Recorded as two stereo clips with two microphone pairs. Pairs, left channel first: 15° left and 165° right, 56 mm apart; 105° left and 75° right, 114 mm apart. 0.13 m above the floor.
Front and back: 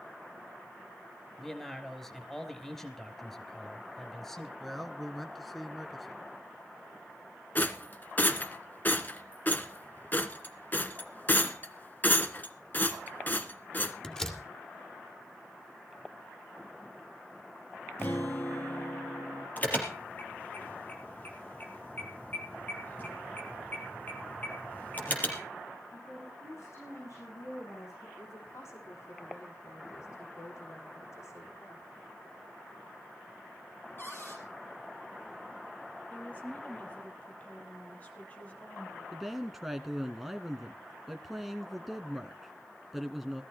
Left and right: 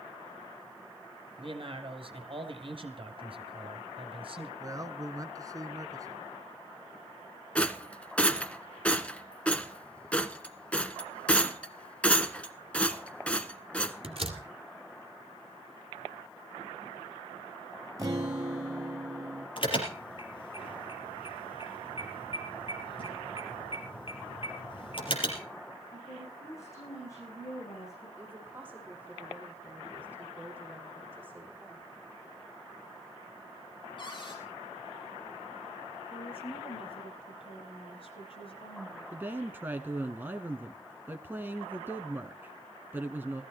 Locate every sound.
1.4 s a man speaking: 70° right, 2 m
4.6 s a man speaking: 75° right, 1.4 m
7.5 s a rattle: 30° left, 1.0 m
14.0 s a door slam: 60° right, 2 m
18.0 s a guitar: 20° right, 3 m
19.6 s an alarm: 70° left, 4 m
25.9 s a woman speaking: 40° left, 8 m
28.2 s a woman speaking: 5° right, 7 m
34.0 s a cupboard door: 60° left, 4.5 m
36.1 s a woman speaking: 75° left, 4 m
39.1 s a woman speaking: 85° right, 1.1 m